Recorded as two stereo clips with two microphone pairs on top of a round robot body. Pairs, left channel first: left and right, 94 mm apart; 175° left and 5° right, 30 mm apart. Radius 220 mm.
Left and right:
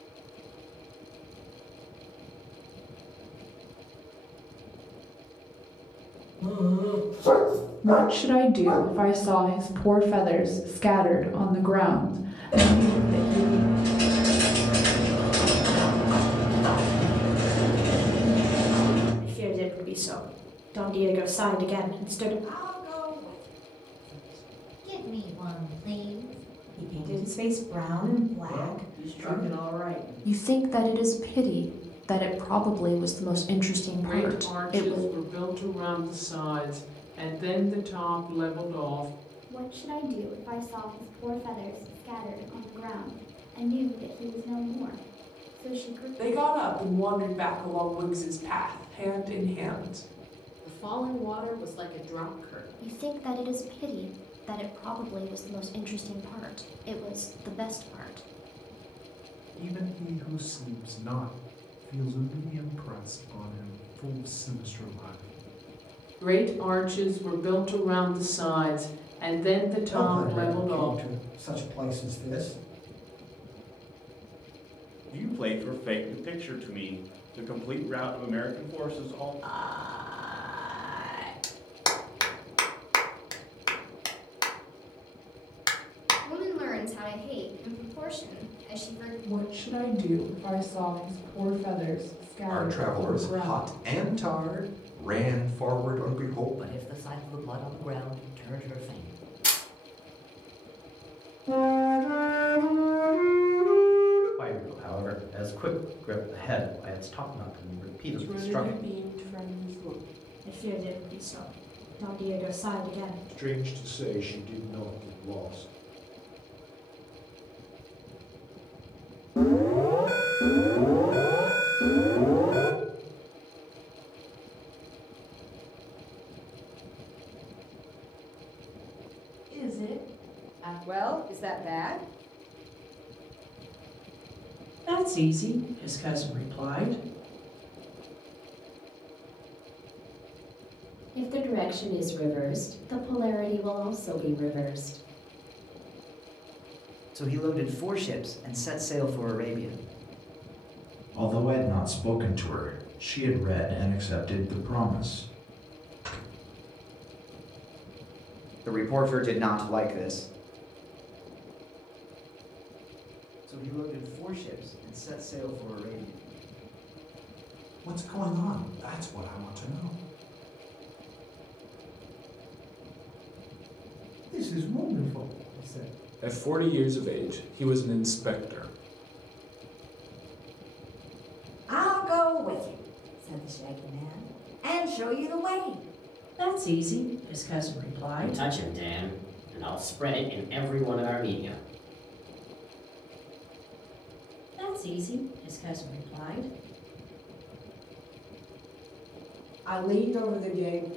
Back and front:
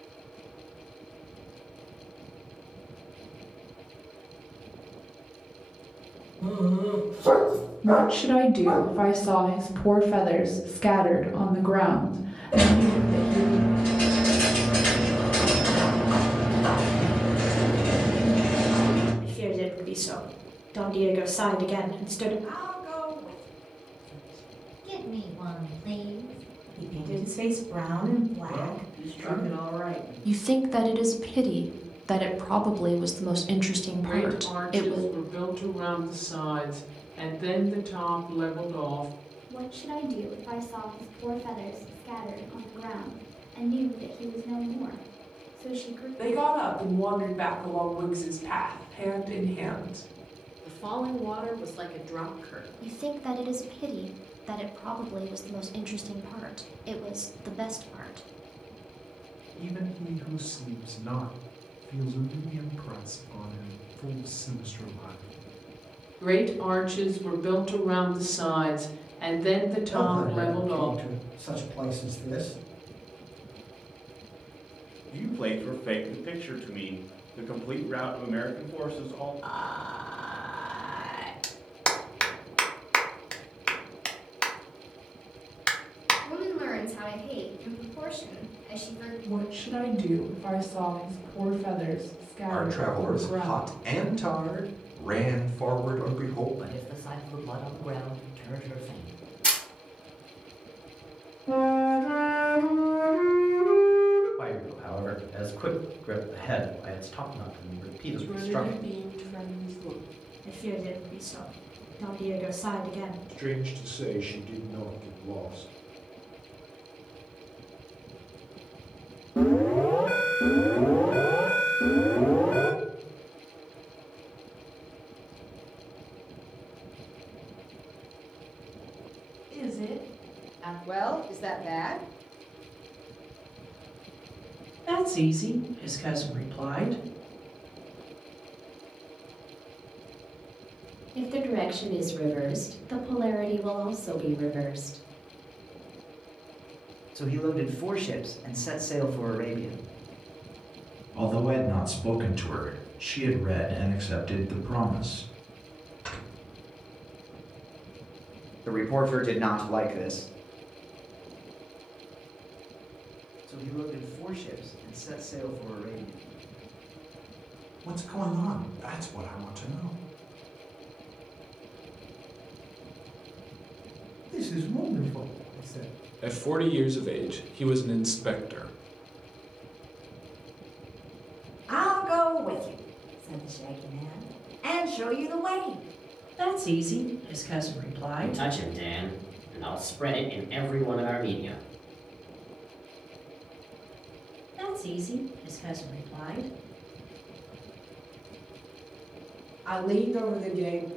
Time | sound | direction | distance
6.4 | a dog barking | 65° left | 0.7 m
7.8 | a woman speaking | 165° left | 0.7 m
12.5 | a squeak | 160° left | 1.3 m
19.2 | a woman speaking | 140° right | 1.1 m
22.4 | a woman speaking | 125° left | 1.0 m
24.8 | a woman speaking | 140° left | 1.3 m
26.8 | a woman speaking | 20° right | 0.8 m
28.4 | a man speaking | 175° left | 1.5 m
30.2 | a woman speaking | 75° left | 0.6 m
34.0 | a woman speaking | 165° right | 1.2 m
39.5 | a woman speaking | 145° right | 1.1 m
46.2 | a woman speaking | 175° right | 1.2 m
50.6 | a woman speaking | 105° left | 0.9 m
52.8 | a woman speaking | 30° left | 0.6 m
59.6 | a man speaking | 160° left | 0.7 m
66.2 | a woman speaking | 130° left | 1.0 m
69.9 | a man speaking | 165° left | 1.9 m
75.1 | a man speaking | 170° left | 0.7 m
79.4 | a rattle | 160° right | 1.5 m
81.4 | a clap | 130° left | 0.6 m
86.2 | a woman speaking | straight behind | 1.1 m
89.2 | a woman speaking | 85° left | 1.7 m
92.5 | a man speaking | 160° right | 0.9 m
96.6 | a man speaking | 165° left | 0.8 m
99.4 | a camera shutter | 165° left | 1.7 m
101.5 | a flute | 155° right | 1.2 m
104.4 | a man speaking | 165° left | 0.9 m
108.2 | a woman speaking | 130° right | 0.8 m
110.5 | a woman speaking | 90° right | 1.1 m
113.3 | a man speaking | 20° left | 0.8 m
119.4 | an alarm | 145° left | 0.8 m
129.5 | a woman speaking | 85° left | 1.6 m
130.9 | a woman speaking | 150° right | 0.6 m
134.9 | a woman speaking | 140° right | 1.4 m
141.2 | a woman speaking | 65° left | 1.1 m
147.2 | a man speaking | straight behind | 0.7 m
151.2 | a man speaking | 75° left | 1.8 m
156.1 | snoring | 150° right | 1.1 m
158.7 | a man speaking | 170° left | 0.6 m
163.5 | a man speaking | 125° right | 1.4 m
167.8 | a man speaking | 100° left | 1.6 m
174.3 | a man speaking | 105° right | 1.0 m
176.2 | a man speaking | 70° right | 0.6 m
181.7 | a woman speaking | 135° right | 1.6 m
186.4 | a woman speaking | 80° left | 1.6 m
188.2 | a man speaking | 160° right | 1.2 m
194.6 | a woman speaking | 95° left | 1.3 m
199.7 | a woman speaking | 75° left | 1.6 m